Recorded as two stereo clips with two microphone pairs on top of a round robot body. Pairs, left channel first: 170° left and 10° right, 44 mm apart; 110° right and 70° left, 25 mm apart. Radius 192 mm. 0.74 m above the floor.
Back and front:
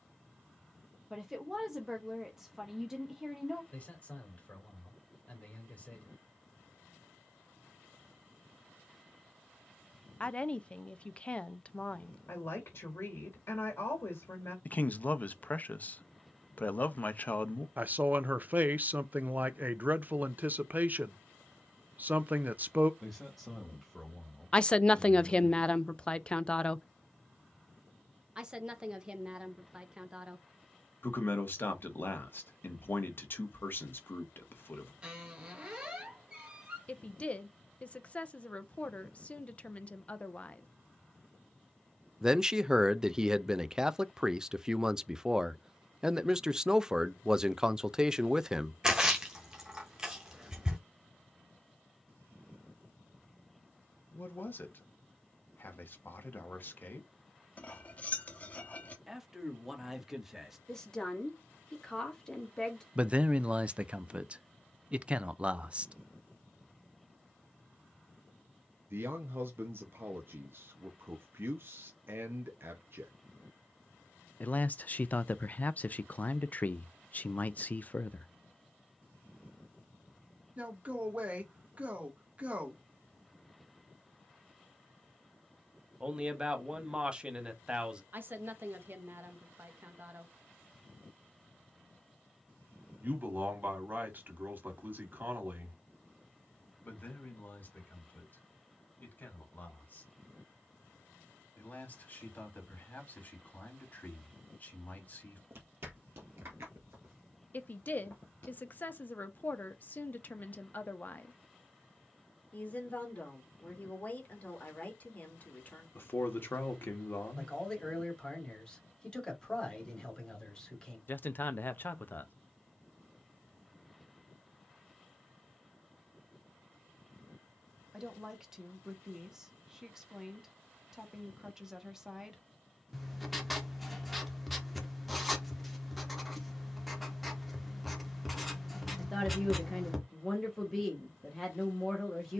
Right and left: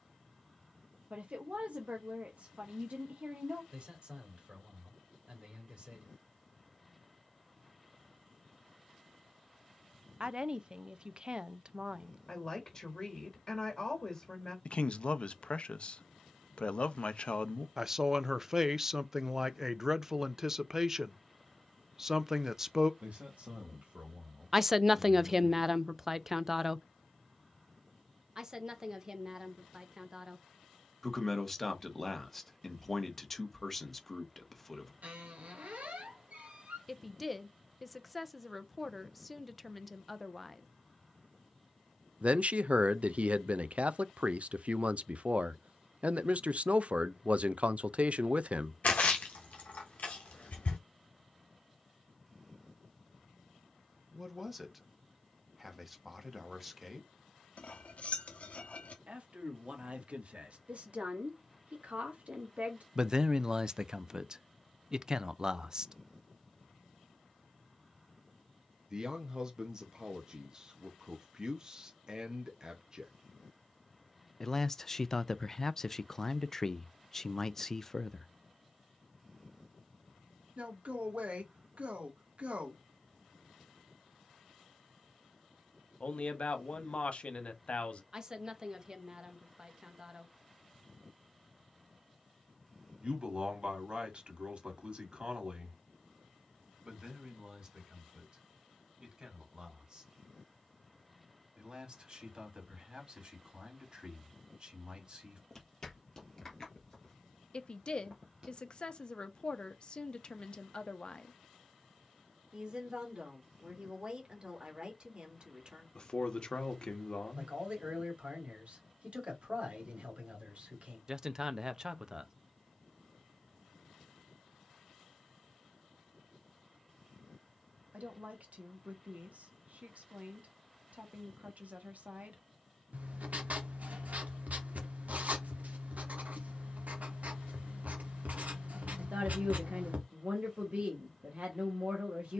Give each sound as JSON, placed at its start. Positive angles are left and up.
{"t": 1.1, "sound": "a woman speaking", "azimuth_deg": 65, "distance_m": 1.0}
{"t": 3.7, "sound": "a man speaking", "azimuth_deg": 110, "distance_m": 3.0}
{"t": 10.2, "sound": "a woman speaking", "azimuth_deg": 110, "distance_m": 0.7}
{"t": 12.3, "sound": "a woman speaking", "azimuth_deg": -175, "distance_m": 2.0}
{"t": 14.7, "sound": "a man speaking", "azimuth_deg": -145, "distance_m": 0.7}
{"t": 17.8, "sound": "a man speaking", "azimuth_deg": 0, "distance_m": 0.7}
{"t": 23.0, "sound": "a man speaking", "azimuth_deg": 80, "distance_m": 1.4}
{"t": 24.5, "sound": "a woman speaking", "azimuth_deg": 130, "distance_m": 0.6}
{"t": 28.4, "sound": "a woman speaking", "azimuth_deg": 30, "distance_m": 1.0}
{"t": 31.0, "sound": "a man speaking", "azimuth_deg": 170, "distance_m": 1.6}
{"t": 35.0, "sound": "a squeak", "azimuth_deg": 55, "distance_m": 1.5}
{"t": 36.9, "sound": "a woman speaking", "azimuth_deg": 160, "distance_m": 0.8}
{"t": 42.2, "sound": "a man speaking", "azimuth_deg": 60, "distance_m": 0.5}
{"t": 48.8, "sound": "a splash", "azimuth_deg": -85, "distance_m": 0.5}
{"t": 54.1, "sound": "a man speaking", "azimuth_deg": 150, "distance_m": 1.5}
{"t": 57.6, "sound": "cutlery clinking", "azimuth_deg": -140, "distance_m": 0.8}
{"t": 59.1, "sound": "a man speaking", "azimuth_deg": 65, "distance_m": 1.7}
{"t": 60.7, "sound": "a woman speaking", "azimuth_deg": 90, "distance_m": 2.0}
{"t": 63.0, "sound": "a man speaking", "azimuth_deg": 25, "distance_m": 0.7}
{"t": 68.9, "sound": "a man speaking", "azimuth_deg": 10, "distance_m": 1.0}
{"t": 74.4, "sound": "a man speaking", "azimuth_deg": -170, "distance_m": 0.6}
{"t": 80.6, "sound": "a man speaking", "azimuth_deg": 45, "distance_m": 2.0}
{"t": 86.0, "sound": "a man speaking", "azimuth_deg": -80, "distance_m": 1.3}
{"t": 88.1, "sound": "a woman speaking", "azimuth_deg": 10, "distance_m": 1.5}
{"t": 93.0, "sound": "a man speaking", "azimuth_deg": 25, "distance_m": 2.5}
{"t": 96.8, "sound": "a man speaking", "azimuth_deg": 125, "distance_m": 2.5}
{"t": 101.6, "sound": "a man speaking", "azimuth_deg": 120, "distance_m": 3.0}
{"t": 105.5, "sound": "footsteps", "azimuth_deg": -40, "distance_m": 1.5}
{"t": 107.5, "sound": "a woman speaking", "azimuth_deg": -155, "distance_m": 1.0}
{"t": 112.5, "sound": "a woman speaking", "azimuth_deg": 120, "distance_m": 2.5}
{"t": 116.0, "sound": "a man speaking", "azimuth_deg": -160, "distance_m": 1.3}
{"t": 117.4, "sound": "a man speaking", "azimuth_deg": 95, "distance_m": 3.0}
{"t": 121.1, "sound": "a man speaking", "azimuth_deg": 130, "distance_m": 0.7}
{"t": 127.9, "sound": "a woman speaking", "azimuth_deg": 65, "distance_m": 1.3}
{"t": 132.9, "sound": "writing", "azimuth_deg": 80, "distance_m": 1.1}
{"t": 139.0, "sound": "a woman speaking", "azimuth_deg": 80, "distance_m": 1.3}